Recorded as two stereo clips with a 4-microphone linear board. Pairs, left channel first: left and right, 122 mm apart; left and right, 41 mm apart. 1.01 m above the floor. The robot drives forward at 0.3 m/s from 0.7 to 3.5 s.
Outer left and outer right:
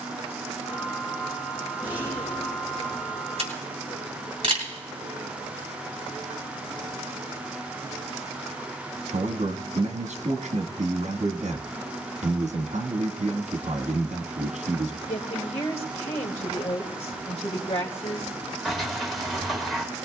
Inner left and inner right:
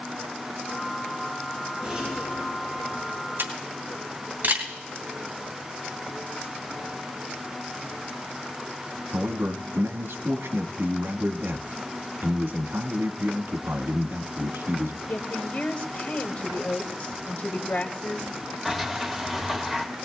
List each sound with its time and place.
1.8 s a rattle: 15° right (ahead or behind), 5 m
3.4 s a camera shutter: 60° right (ahead or behind), 3 m; by 4.7 s 55° right (ahead or behind), 3 m
9.1 s a man speaking: 70° right (ahead or behind), 1.4 m
15.1 s a woman speaking: 60° left (ahead or behind), 1.6 m
18.6 s a sliding door: centre (ahead or behind), 1.5 m